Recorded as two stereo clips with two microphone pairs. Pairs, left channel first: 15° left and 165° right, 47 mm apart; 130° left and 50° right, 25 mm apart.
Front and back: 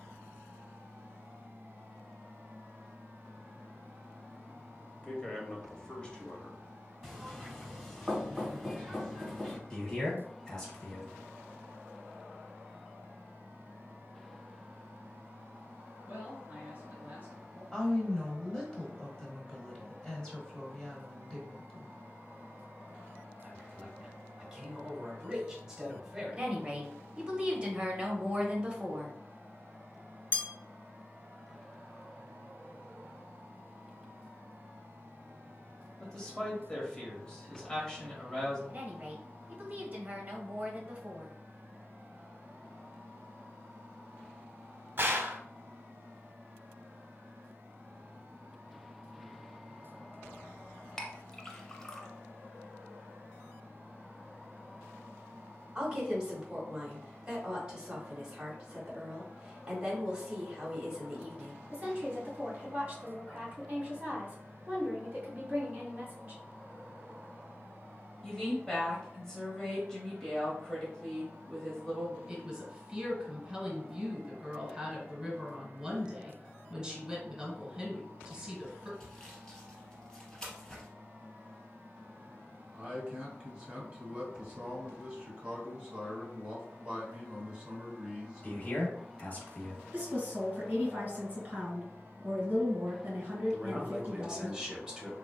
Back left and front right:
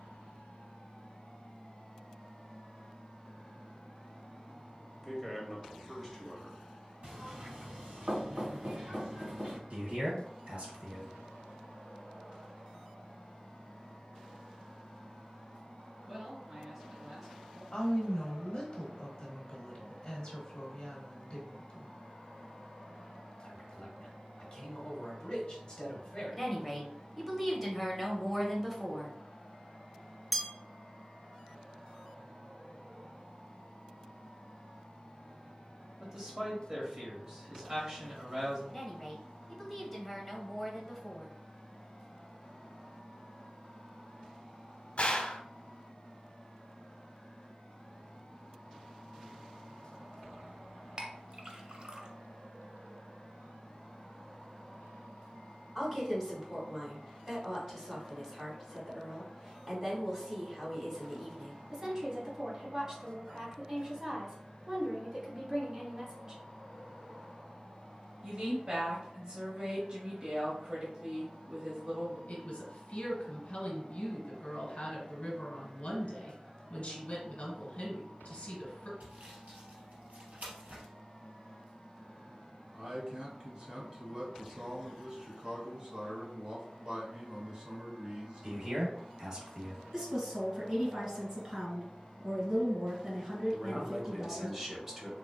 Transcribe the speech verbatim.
I think I have enough the first two hundred. Do you hear? Ask Theo. Well, I asked my last. I know little of the Megalithal, answered Floriana indignantly. I reflect. I came over a bridge instead of a ferry. At any rate, you believed in her no more than before. But despite their fears, his action aroused... At any rate, he believed in her no more than before. I'll give him some port wine. That ought to soften his heart, said the Earl, and then we'll see how he is in the evening. The sentries at the fort had watched the little craft with anxious eyes, wondering if it could be bringing any message. He leaned back and surveyed Jimmy Dale critically with his little... It was a fear-compelling view the girl had of the river on one day when she went with Uncle Henry to see the first... I can't consent to let the song of this Chicago siren waft by me on the summer breeze. Do you hear? Asked Theo. This was sold for eighty-five cents a pound, or a little more than a hundred and fifty dollars. We're not likely to send ships to it.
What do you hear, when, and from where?
5.0 s a man speaking: 50° left, 1.0 m
7.0 s knocking: 75° right, 2.0 m
9.7 s a man speaking: 65° right, 2 m
16.1 s a man speaking: 125° right, 1.9 m
17.7 s a woman speaking: 85° left, 1.1 m
23.4 s a man speaking: 130° left, 1.2 m
26.3 s a woman speaking: 140° right, 1.0 m
30.3 s a bell: 40° left, 0.6 m
36.0 s a man speaking: 40° right, 1.3 m
38.7 s a woman speaking: 150° right, 1.1 m
45.0 s a gunshot: 165° left, 0.5 m
51.0 s a clink: 50° right, 0.6 m
55.8 s a woman speaking: 100° right, 1.3 m
61.7 s a woman speaking: 110° right, 2 m
68.2 s a woman speaking: 55° right, 1.1 m
72.3 s a woman speaking: 120° left, 1.5 m
79.0 s sawing: 65° right, 1.9 m
82.7 s a man speaking: 100° right, 1.9 m
88.4 s a man speaking: 5° right, 1.5 m
89.9 s a woman speaking: 120° right, 2.0 m
93.5 s a man speaking: 110° right, 1.0 m